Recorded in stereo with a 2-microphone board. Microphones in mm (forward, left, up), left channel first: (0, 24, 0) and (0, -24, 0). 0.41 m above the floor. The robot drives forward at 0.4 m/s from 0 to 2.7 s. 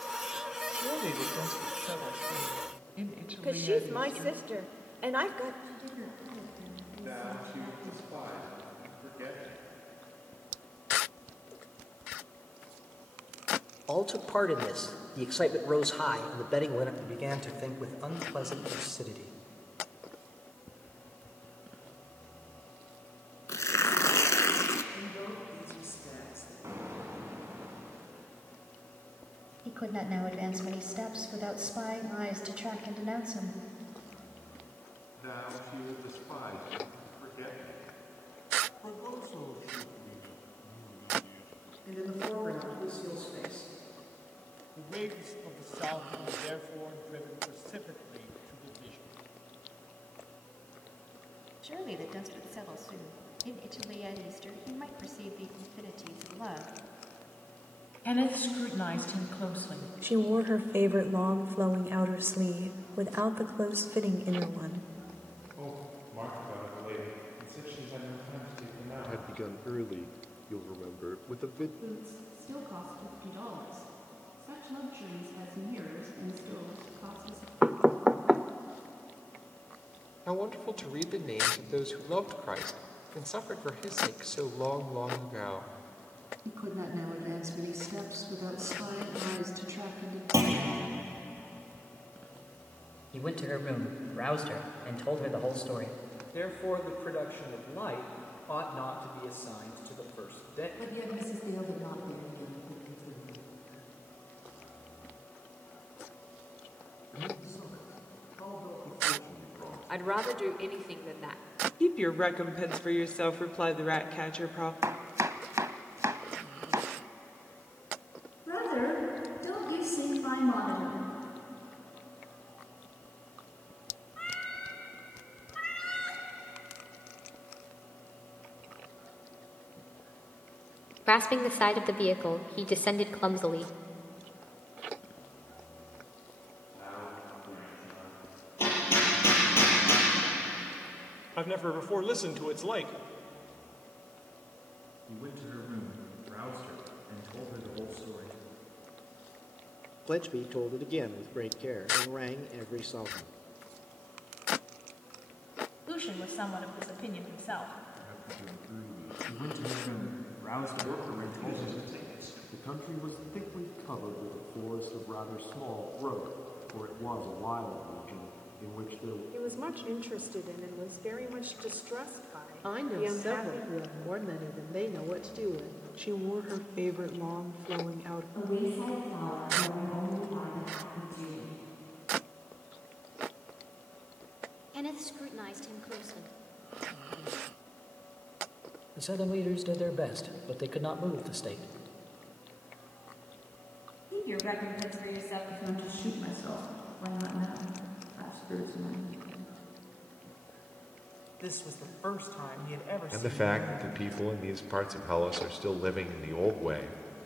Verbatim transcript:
Surely the desperate settle in Italy. Because she's my sister, and I've got. Now she was a spy. Forget it. All took part in this. The excitement rose high, and the betting went up and began to think with unpleasant lucidity. He could not now advance many steps without spying eyes to track and denounce him. Now she was a spy. Forget it. And in the foreground, Lucille's face. The waves of the south were therefore driven precipitately to the vision. Surely the dust would settle soon. In Italy at Easter, he might perceive the infinities of love. Enid scrutinized him closely. She wore her favorite long, flowing outer sleeve without the close-fitting inner one. Oh, Mark got up late. And said she's had no time to take them out. Had begun early, you'll remember, with a vid... Boots still cost fifty dollars. Such luxuries as mirrors and stoves cost us. How wonderful to read the names of those who loved Christ and suffered for his sake so long, long ago. He could not now advance many steps without spying eyes to track him. He went to her room, roused her, and told her the whole story. Therefore, the production of light ought not to be assigned to the first day. But yet Missus Dale did not believe it. I'd rather do anything than that. Keep your recompense for yourself, replied the rat catcher promptly. Brother, don't you sing my monitor. Grasping the side of the vehicle, he descended clumsily. I've never before listened to its like. He went to her room, roused her, and told her the whole story. Fletchby told it again with great care and rang every psalter. Lucian was somewhat of this opinion himself. He went to her room, roused her, and told her the country was thickly covered with a forest of rather small growth, for it was a wild region. In which there he was much interested in and was very much distressed by. I know several who have more money than they know what to do with. She wore her favorite long, flowing out. A wayside flower growing only by the happy dew. Kenneth scrutinized him closely. The Southern leaders did their best, but they could not move the state. Keep your recompense for yourself if you want to shoot myself. Why not now? This was the first time he had ever and seen. And the fact that the people in these parts of Hellas are still living in the old way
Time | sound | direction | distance
0.7 | a woman speaking | 35° right (ahead or behind) | 1.3 m
3.4 | a woman speaking | 40° right (ahead or behind) | 1.1 m
5.6 | a woman speaking | 50° right (ahead or behind) | 7 m
7.0 | a man speaking | 60° right (ahead or behind) | 6.5 m
13.9 | a man speaking | 10° left (ahead or behind) | 1.3 m
17.0 | a man speaking | 10° right (ahead or behind) | 1.8 m
23.5 | tearing paper | 85° left | 1.1 m
24.9 | a woman speaking | 50° left (ahead or behind) | 6 m
26.6 | an explosion | 60° right (ahead or behind) | 3 m
29.6 | a woman speaking | 20° right (ahead or behind) | 2.5 m
35.2 | a man speaking | 75° left (ahead or behind) | 5 m
38.8 | a man speaking | 70° left (ahead or behind) | 3 m
41.9 | a woman speaking | 20° left (ahead or behind) | 6 m
44.8 | a man speaking | 10° right (ahead or behind) | 2 m
51.6 | a woman speaking | 5° right (ahead or behind) | 2.5 m
58.0 | a woman speaking | 35° left (ahead or behind) | 2.5 m
60.0 | a woman speaking | 50° right (ahead or behind) | 1.3 m
65.6 | a man speaking | 35° right (ahead or behind) | 8.5 m
69.0 | a man speaking | 15° left (ahead or behind) | 0.9 m
71.8 | a woman speaking | 45° right (ahead or behind) | 3.5 m
77.6 | knocking | 15° right (ahead or behind) | 0.6 m
80.3 | a man speaking | 15° left (ahead or behind) | 1.4 m
86.5 | a woman speaking | 75° right (ahead or behind) | 3.5 m
90.3 | a clunk | 85° right | 4.5 m
93.1 | a man speaking | 20° left (ahead or behind) | 2 m
96.3 | a man speaking | 50° left (ahead or behind) | 1.8 m
100.8 | a woman speaking | 65° left (ahead or behind) | 4.5 m
107.1 | a man speaking | 80° left | 4.5 m
109.9 | a woman speaking | 5° right (ahead or behind) | 1.4 m
111.8 | a woman speaking | 20° left (ahead or behind) | 1.0 m
114.8 | chopping | 90° right | 0.7 m
118.5 | a woman speaking | 65° left (ahead or behind) | 6 m
124.2 | a cat meowing | 15° left (ahead or behind) | 2.5 m
131.1 | a woman speaking | 30° left (ahead or behind) | 0.9 m
136.7 | a man speaking | 50° left (ahead or behind) | 9 m
138.6 | hammering | 50° left (ahead or behind) | 7.5 m
141.4 | a man speaking | 10° left (ahead or behind) | 1.3 m
145.1 | a man speaking | 45° right (ahead or behind) | 5.5 m
150.1 | a man speaking | 20° left (ahead or behind) | 0.8 m
155.9 | a woman speaking | 30° left (ahead or behind) | 2.5 m
158.0 | a man speaking | 45° right (ahead or behind) | 2.5 m
159.3 | a man speaking | 70° left (ahead or behind) | 3.5 m
160.8 | a man speaking | 45° right (ahead or behind) | 5.5 m
162.5 | a man speaking | 35° left (ahead or behind) | 2.5 m
169.3 | a woman speaking | 35° right (ahead or behind) | 1.5 m
172.6 | a woman speaking | 20° right (ahead or behind) | 1.1 m
176.0 | a woman speaking | 25° right (ahead or behind) | 1.0 m
178.3 | a woman speaking | 70° left (ahead or behind) | 4.5 m
184.7 | a woman speaking | 15° right (ahead or behind) | 1.4 m
189.0 | a man speaking | 5° left (ahead or behind) | 1.5 m
194.1 | a woman speaking | 60° left (ahead or behind) | 4 m
195.5 | a woman speaking | 45° left (ahead or behind) | 6 m
201.4 | a woman speaking | 45° left (ahead or behind) | 1.9 m
203.1 | a man speaking | 10° right (ahead or behind) | 1.1 m